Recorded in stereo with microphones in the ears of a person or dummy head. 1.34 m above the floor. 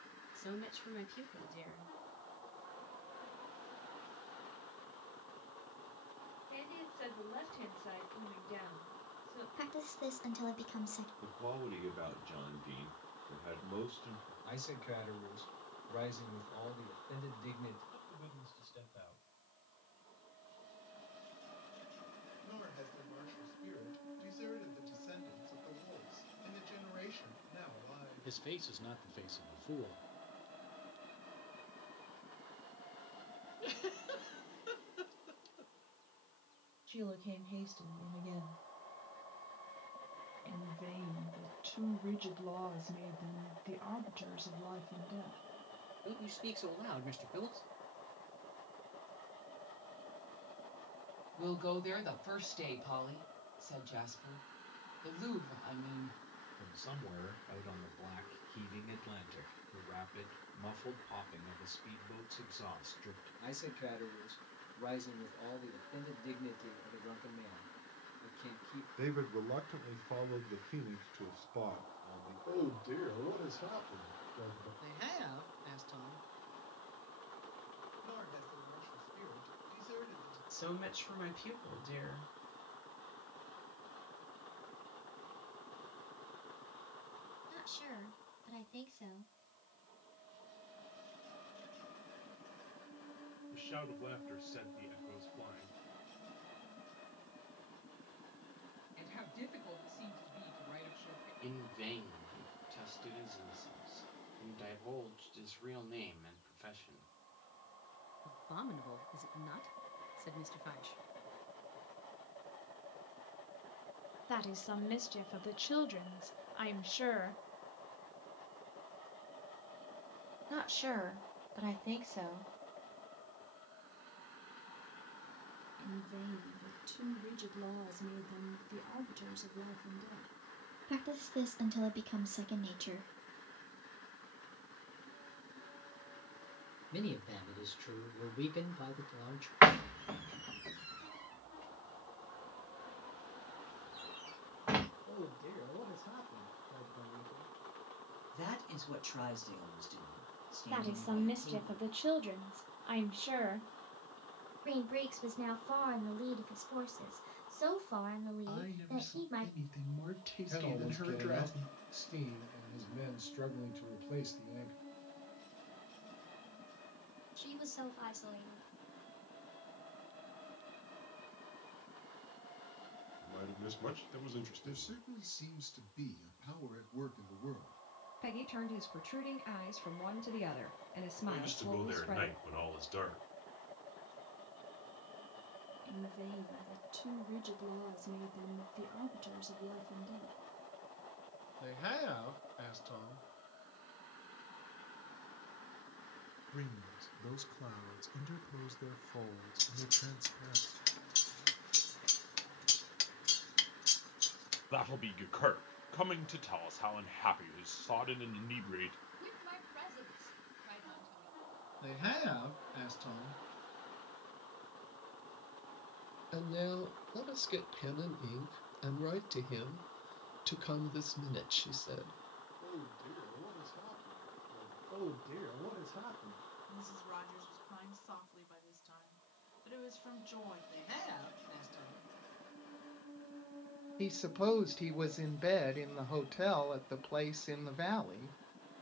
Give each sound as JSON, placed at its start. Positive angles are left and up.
{"t": 0.3, "sound": "a woman speaking", "side_deg": 65, "distance_m": 1.5}
{"t": 6.5, "sound": "a woman speaking", "side_deg": 65, "distance_m": 2.0}
{"t": 9.6, "sound": "a woman speaking", "side_deg": 55, "distance_m": 0.7}
{"t": 11.2, "sound": "a man speaking", "side_deg": -35, "distance_m": 0.7}
{"t": 14.4, "sound": "a man speaking", "side_deg": 60, "distance_m": 1.9}
{"t": 17.9, "sound": "a man speaking", "side_deg": 70, "distance_m": 2.0}
{"t": 22.4, "sound": "a woman speaking", "side_deg": 90, "distance_m": 2.0}
{"t": 28.2, "sound": "a man speaking", "side_deg": 30, "distance_m": 0.5}
{"t": 33.6, "sound": "a giggle", "side_deg": 25, "distance_m": 0.6}
{"t": 36.9, "sound": "a woman speaking", "side_deg": -20, "distance_m": 1.3}
{"t": 40.5, "sound": "a woman speaking", "side_deg": -10, "distance_m": 0.7}
{"t": 46.0, "sound": "a man speaking", "side_deg": -45, "distance_m": 0.6}
{"t": 51.4, "sound": "a woman speaking", "side_deg": 60, "distance_m": 2.0}
{"t": 56.6, "sound": "a man speaking", "side_deg": 40, "distance_m": 1.2}
{"t": 63.4, "sound": "a man speaking", "side_deg": 65, "distance_m": 1.3}
{"t": 69.0, "sound": "a man speaking", "side_deg": -60, "distance_m": 0.7}
{"t": 72.5, "sound": "a man speaking", "side_deg": 65, "distance_m": 1.8}
{"t": 74.8, "sound": "a man speaking", "side_deg": -60, "distance_m": 0.7}
{"t": 78.0, "sound": "a woman speaking", "side_deg": 85, "distance_m": 2.0}
{"t": 80.5, "sound": "a woman speaking", "side_deg": 65, "distance_m": 2.0}
{"t": 87.5, "sound": "a woman speaking", "side_deg": 60, "distance_m": 1.5}
{"t": 93.5, "sound": "a man speaking", "side_deg": 45, "distance_m": 1.2}
{"t": 99.0, "sound": "a woman speaking", "side_deg": 50, "distance_m": 1.8}
{"t": 101.4, "sound": "a man speaking", "side_deg": -5, "distance_m": 1.0}
{"t": 108.2, "sound": "a woman speaking", "side_deg": 50, "distance_m": 0.5}
{"t": 114.3, "sound": "a woman speaking", "side_deg": 70, "distance_m": 0.6}
{"t": 120.5, "sound": "a woman speaking", "side_deg": -15, "distance_m": 0.8}
{"t": 125.8, "sound": "a woman speaking", "side_deg": -85, "distance_m": 0.8}
{"t": 130.9, "sound": "a woman speaking", "side_deg": -35, "distance_m": 0.5}
{"t": 136.9, "sound": "a man speaking", "side_deg": 70, "distance_m": 1.3}
{"t": 139.6, "sound": "a door slam", "side_deg": -10, "distance_m": 0.7}
{"t": 145.1, "sound": "a man speaking", "side_deg": 65, "distance_m": 0.8}
{"t": 148.3, "sound": "a man speaking", "side_deg": 70, "distance_m": 1.6}
{"t": 150.7, "sound": "a woman speaking", "side_deg": -30, "distance_m": 0.7}
{"t": 154.7, "sound": "a woman speaking", "side_deg": -50, "distance_m": 0.9}
{"t": 158.5, "sound": "a woman speaking", "side_deg": 55, "distance_m": 1.2}
{"t": 160.5, "sound": "a man speaking", "side_deg": 50, "distance_m": 1.6}
{"t": 167.4, "sound": "a woman speaking", "side_deg": 70, "distance_m": 1.2}
{"t": 173.2, "sound": "a man speaking", "side_deg": 80, "distance_m": 1.2}
{"t": 174.6, "sound": "a man speaking", "side_deg": 55, "distance_m": 1.9}
{"t": 178.2, "sound": "a woman speaking", "side_deg": 50, "distance_m": 0.6}
{"t": 181.3, "sound": "a man speaking", "side_deg": 80, "distance_m": 1.8}
{"t": 185.8, "sound": "a woman speaking", "side_deg": -65, "distance_m": 0.6}
{"t": 191.6, "sound": "a man speaking", "side_deg": 70, "distance_m": 0.7}
{"t": 196.5, "sound": "a man speaking", "side_deg": 70, "distance_m": 0.5}
{"t": 199.6, "sound": "scissors", "side_deg": 65, "distance_m": 0.7}
{"t": 204.7, "sound": "a man speaking", "side_deg": 35, "distance_m": 0.5}
{"t": 209.1, "sound": "a woman speaking", "side_deg": -45, "distance_m": 0.9}
{"t": 211.8, "sound": "a man speaking", "side_deg": 70, "distance_m": 2.0}
{"t": 216.3, "sound": "a woman speaking", "side_deg": 30, "distance_m": 0.8}
{"t": 222.6, "sound": "a man speaking", "side_deg": 75, "distance_m": 1.3}
{"t": 224.9, "sound": "a man speaking", "side_deg": -30, "distance_m": 0.7}
{"t": 226.7, "sound": "a woman speaking", "side_deg": 75, "distance_m": 1.3}
{"t": 230.7, "sound": "a man speaking", "side_deg": 85, "distance_m": 2.0}
{"t": 234.0, "sound": "a woman speaking", "side_deg": 0, "distance_m": 0.6}